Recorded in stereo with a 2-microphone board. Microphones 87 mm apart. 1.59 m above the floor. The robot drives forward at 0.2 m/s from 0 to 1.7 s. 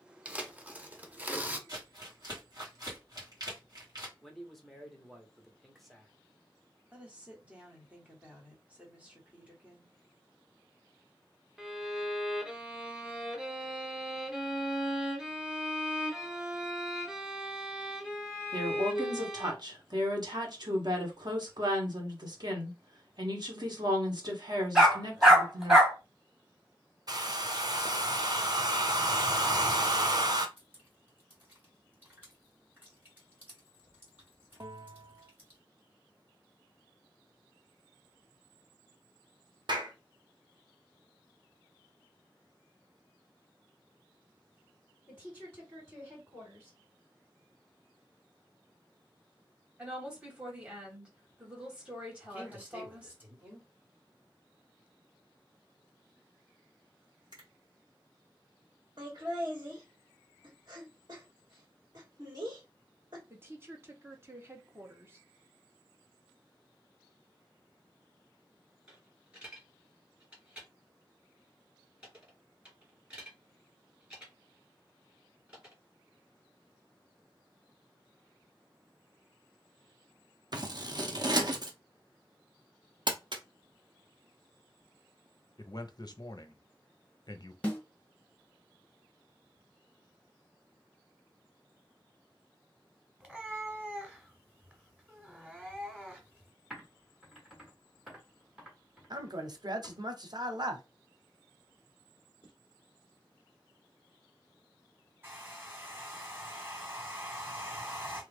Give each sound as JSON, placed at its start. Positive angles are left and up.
{"t": 0.2, "sound": "tearing paper", "side_deg": -15, "distance_m": 0.7}
{"t": 1.7, "sound": "crumpling", "side_deg": -45, "distance_m": 2.0}
{"t": 4.2, "sound": "a man speaking", "side_deg": 0, "distance_m": 1.1}
{"t": 6.9, "sound": "a woman speaking", "side_deg": -15, "distance_m": 1.4}
{"t": 11.6, "sound": "a violin", "side_deg": -5, "distance_m": 0.6}
{"t": 18.5, "sound": "a woman speaking", "side_deg": -50, "distance_m": 1.4}
{"t": 24.8, "sound": "a dog barking", "side_deg": -5, "distance_m": 1.9}
{"t": 27.1, "sound": "a hair dryer", "side_deg": -50, "distance_m": 0.6}
{"t": 30.6, "sound": "dripping", "side_deg": -20, "distance_m": 2.0}
{"t": 34.6, "sound": "a bell", "side_deg": -45, "distance_m": 0.7}
{"t": 39.7, "sound": "a clap", "side_deg": -60, "distance_m": 1.0}
{"t": 45.1, "sound": "a woman speaking", "side_deg": -25, "distance_m": 2.5}
{"t": 49.8, "sound": "a woman speaking", "side_deg": -15, "distance_m": 1.8}
{"t": 52.2, "sound": "a man speaking", "side_deg": -20, "distance_m": 1.6}
{"t": 57.3, "sound": "a finger snap", "side_deg": -55, "distance_m": 1.8}
{"t": 59.0, "sound": "laughter", "side_deg": -50, "distance_m": 2.0}
{"t": 63.3, "sound": "a woman speaking", "side_deg": -25, "distance_m": 0.9}
{"t": 68.9, "sound": "a dropped coin", "side_deg": -10, "distance_m": 2.5}
{"t": 80.5, "sound": "scissors", "side_deg": -50, "distance_m": 0.7}
{"t": 83.1, "sound": "crumpling", "side_deg": -60, "distance_m": 0.7}
{"t": 85.6, "sound": "a man speaking", "side_deg": 50, "distance_m": 0.6}
{"t": 87.6, "sound": "a snare drum", "side_deg": 15, "distance_m": 1.4}
{"t": 93.2, "sound": "a cat meowing", "side_deg": -10, "distance_m": 1.3}
{"t": 96.7, "sound": "typing on a keyboard", "side_deg": -5, "distance_m": 1.6}
{"t": 99.1, "sound": "a man speaking", "side_deg": -55, "distance_m": 0.7}
{"t": 102.4, "sound": "footsteps", "side_deg": -15, "distance_m": 2.0}
{"t": 105.2, "sound": "a hair dryer", "side_deg": -25, "distance_m": 3.0}